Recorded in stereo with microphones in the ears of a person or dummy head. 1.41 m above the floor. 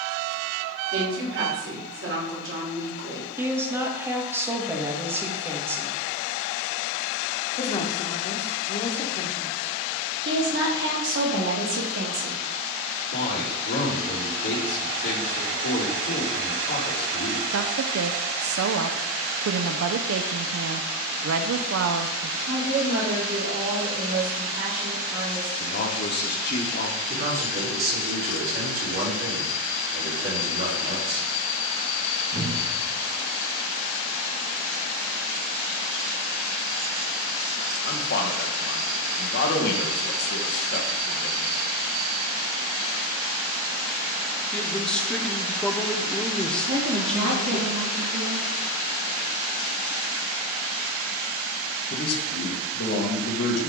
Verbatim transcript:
Thank you, Patsy, said Uncle John weakly. He is not half so bad as you fancy. Good night, Father. Where is the printer? He is not half so bad as you fancy. Why, groaned when the dates and figures of the boy pulled from the pockets to eat. Cut the fish, sew up, put in a buttered baking pan, bread with flour. My dear mother did all in most compassionate earnest. The Nautilus's chief officer to concentrate was simply to attend to one thing, and attend to nothing else. I'm fond of that one, and God only knows what sort of stuff it can do. It looks stricken with bubbling illness. Look at the job there. This belonged to the Virgin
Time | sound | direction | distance
0.9 | a woman speaking | 75° right (ahead or behind) | 3 m
3.4 | a woman speaking | 15° right (ahead or behind) | 1.5 m
7.5 | a woman speaking | 35° left (ahead or behind) | 0.9 m
10.2 | a woman speaking | 70° right (ahead or behind) | 1.9 m
13.1 | a man speaking | 65° left (ahead or behind) | 3.5 m
17.5 | a woman speaking | 80° right | 0.5 m
22.5 | a woman speaking | 70° right (ahead or behind) | 3.5 m
25.6 | a man speaking | 60° left (ahead or behind) | 1.0 m
27.1 | a man speaking | 75° right (ahead or behind) | 3.5 m
32.3 | a cupboard door | 75° right (ahead or behind) | 3.5 m
37.9 | a man speaking | 60° left (ahead or behind) | 1.3 m
44.5 | a man speaking | 5° left (ahead or behind) | 0.8 m
46.7 | a woman speaking | 65° right (ahead or behind) | 1.8 m
51.9 | a man speaking | 55° left (ahead or behind) | 1.7 m